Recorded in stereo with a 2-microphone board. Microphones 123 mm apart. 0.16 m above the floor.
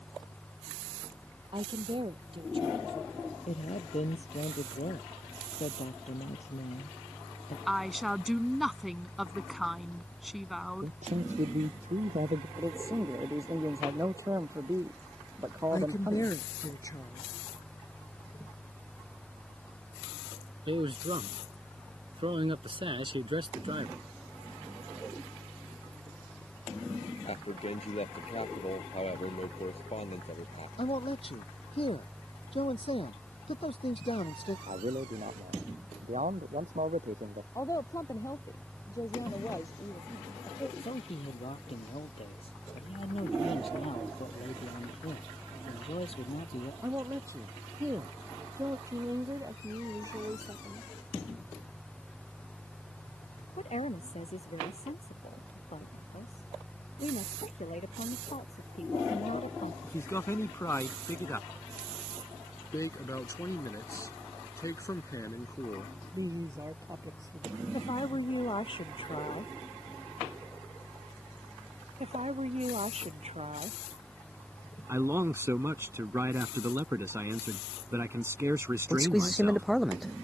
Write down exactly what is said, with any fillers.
I can bear it, dear child. It had been splendid work, said Doctor Maximilian. I shall do nothing of the kind, she vowed. The chance would be too rather. But it's singular, these Indians have no term for bees, but call I them can bear it, dear child. It was Drum. Throwing up the sash, he addressed the driver. After Genji left the capital, however, no correspondence ever passed. I won't let you. Here, Joe and Sam, get those things down and stick. I really do not know. Beyond once more repeating that. Although plump and healthy, Josiana was evil. I thought he had rocked in the old days, but he had no dreams now of what lay beyond the cliff. And Joyce would not do it. I won't let you. Here. Don't be injured a few usually seconds. What Aramis says is very sensible, thought Nicholas. We must speculate upon the faults of people and not upon. If you've got any pride, dig it up. Bake about twenty minutes. Take from pan and cool. These are topics. If I were you, I should try. If I were you, I should try. I long so much to ride after the leopardess, I answered, but I can scarce restrain myself. Let's squeeze him into Parliament.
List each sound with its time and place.
1.5 s a woman speaking: 45° right (ahead or behind)
3.5 s a woman speaking: 65° left (ahead or behind)
7.7 s a woman speaking: centre (ahead or behind)
10.8 s a man speaking: 70° right (ahead or behind)
12.6 s a man speaking: 25° right (ahead or behind)
15.7 s a woman speaking: 25° left (ahead or behind)
20.7 s a man speaking: 45° right (ahead or behind)
27.2 s a man speaking: 55° left (ahead or behind)
30.8 s a man speaking: 50° left (ahead or behind)
34.7 s a man speaking: 80° right
37.5 s a woman speaking: 30° left (ahead or behind)
40.8 s a man speaking: 50° left (ahead or behind)
46.8 s a man speaking: 25° right (ahead or behind)
48.9 s a woman speaking: 30° right (ahead or behind)
53.6 s a woman speaking: 60° left (ahead or behind)
59.8 s a man speaking: 20° left (ahead or behind)
62.7 s a man speaking: 25° left (ahead or behind)
66.1 s a woman speaking: 25° right (ahead or behind)
67.7 s a woman speaking: 45° left (ahead or behind)
72.0 s a woman speaking: 60° right (ahead or behind)
74.9 s a man speaking: 20° right (ahead or behind)
78.9 s a man speaking: centre (ahead or behind)